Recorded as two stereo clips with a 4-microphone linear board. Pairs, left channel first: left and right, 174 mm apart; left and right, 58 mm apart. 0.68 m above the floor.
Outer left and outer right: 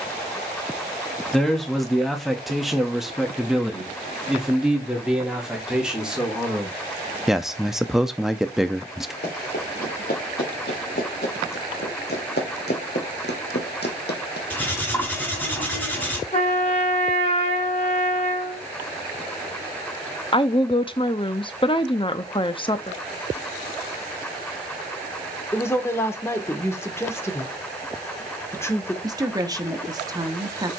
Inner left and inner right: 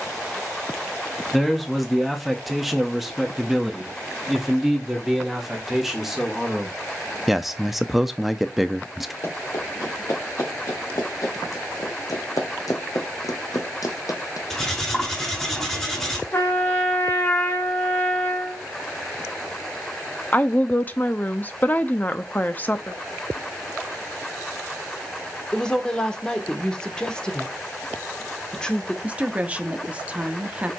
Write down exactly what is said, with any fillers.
Theirs was the affectation of respectability, if indeed there be an affectation so honorable. Yes, and I suppose when I get bigger, Mister I will go to my rooms, but I do not require supper. It was only last night that you suggested it. The truth that Mister Gresham at this time hath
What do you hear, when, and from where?
1.3 s a man speaking: centre (ahead or behind), 1.2 m; by 6.7 s 5° right (ahead or behind), 2.5 m
7.3 s a man speaking: centre (ahead or behind), 0.6 m
9.2 s running footsteps: 55° left (ahead or behind), 4 m; by 14.4 s 65° left (ahead or behind), 1.4 m
14.5 s cutlery clinking: 10° left (ahead or behind), 4 m
16.3 s a trumpet: 35° left (ahead or behind), 1.9 m
20.3 s a woman speaking: 30° left (ahead or behind), 0.7 m
25.5 s a woman speaking: 15° left (ahead or behind), 1.4 m
29.0 s a woman speaking: 20° right (ahead or behind), 1.1 m